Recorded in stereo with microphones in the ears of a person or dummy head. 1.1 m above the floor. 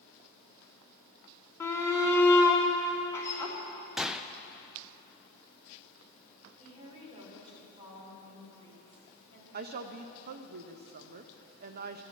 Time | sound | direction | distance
1.6 | a shout | 15° left (ahead or behind) | 2.5 m
4.0 | a gunshot | centre (ahead or behind) | 0.5 m
6.6 | a woman speaking | 25° right (ahead or behind) | 4 m
9.5 | a woman speaking | 45° right (ahead or behind) | 0.7 m